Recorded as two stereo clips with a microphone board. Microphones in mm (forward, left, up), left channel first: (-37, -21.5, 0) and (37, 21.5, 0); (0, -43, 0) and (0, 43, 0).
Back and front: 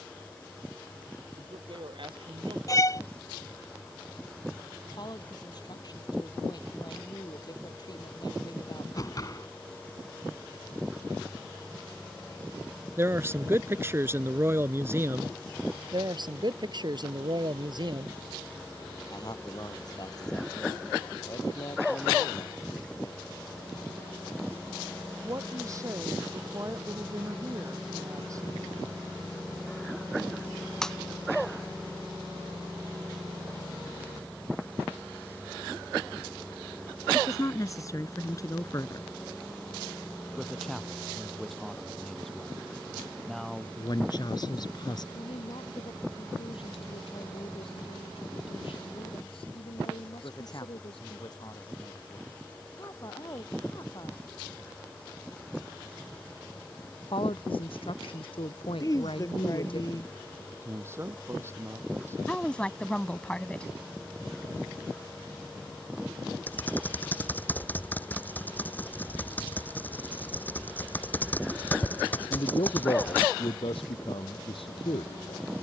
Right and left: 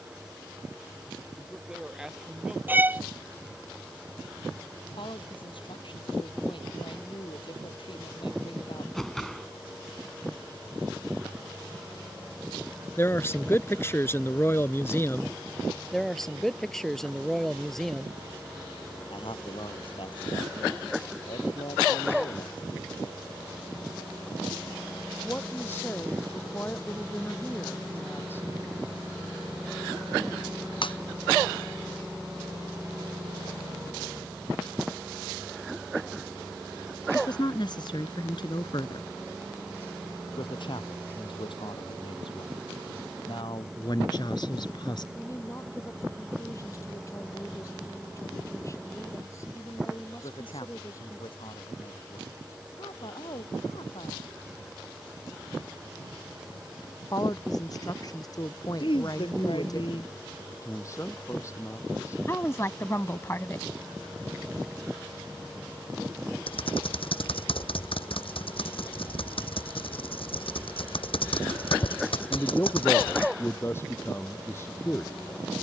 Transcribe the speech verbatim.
They were asking more questions. Followed his instructions to a point where I knew a different treatment might bring about peace. There are some good pictures in the Royal Museum. There are some good pictures in the Royal Museum. Alhamdulillah, that's not What do you say to a quiet little dinner here? He asked. It was not necessary for him to go further. With the chapel and which office immediately. Now, when Jossel's puzzled. You may not give up the conclusions to which I made as an assurance, even though we must With consider this and which office immediately. Papa, oh, Papa. Followed his instructions to a point Jeez, where I knew it didn't. So close to my place. I always liked the rumble part of it. And the Guild of All would thus become the security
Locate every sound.
1.4 s a man speaking: 5° left; by 2.6 s 10° left
2.7 s a violin: 160° left
5.0 s a woman speaking: 110° right
8.9 s a whoosh: 175° right
13.0 s a man speaking: 30° right
15.9 s a man speaking: 5° right
19.1 s a man speaking: 110° right
25.2 s a woman speaking: 25° right
30.8 s breaking glass: 65° right
37.1 s a woman speaking: 105° right
40.4 s a man speaking: 65° right
43.8 s a woman speaking: 120° right
45.1 s a woman speaking: 145° right
50.2 s a man speaking: 110° right
52.8 s a woman speaking: 105° right
57.1 s a woman speaking: 135° right
58.8 s a woman speaking: 105° right
60.5 s a man speaking: 35° right
62.3 s a woman speaking: 85° right
66.5 s typing on a keyboard: 80° right
72.3 s a man speaking: 155° right